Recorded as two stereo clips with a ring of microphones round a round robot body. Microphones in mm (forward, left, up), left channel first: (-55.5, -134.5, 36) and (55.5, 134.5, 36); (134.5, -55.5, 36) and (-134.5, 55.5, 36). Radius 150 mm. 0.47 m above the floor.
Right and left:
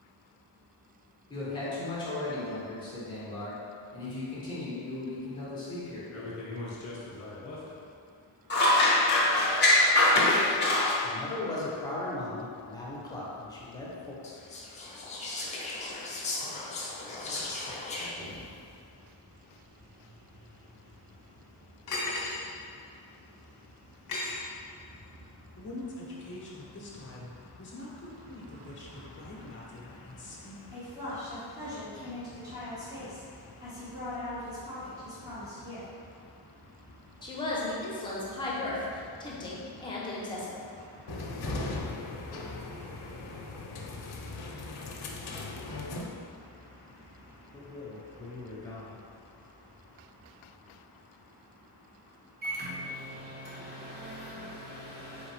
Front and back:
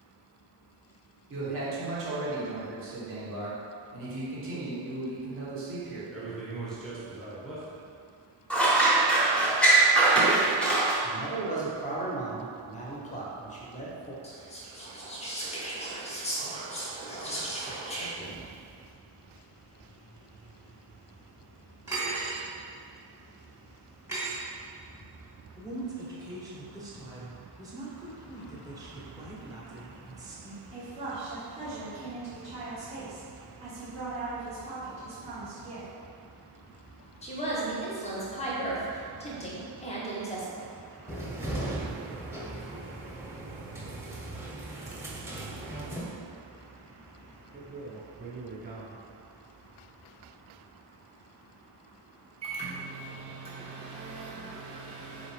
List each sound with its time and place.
1.3 s a man speaking: straight behind, 1.5 m
6.1 s a man speaking: 110° right, 1.2 m
8.5 s scissors: 105° right, 0.8 m
11.0 s a man speaking: 50° right, 0.8 m
14.2 s whispering: 70° right, 0.8 m
18.2 s an explosion: 25° left, 1.1 m
21.9 s cutlery clinking: 120° right, 1.3 m
25.6 s a woman speaking: 130° right, 0.9 m
30.7 s a woman speaking: 125° left, 1.4 m
37.2 s a woman speaking: 60° right, 0.8 m
41.1 s a cupboard door: 120° right, 0.6 m
47.5 s a man speaking: 175° left, 0.8 m
52.4 s a microwave: 100° left, 1.1 m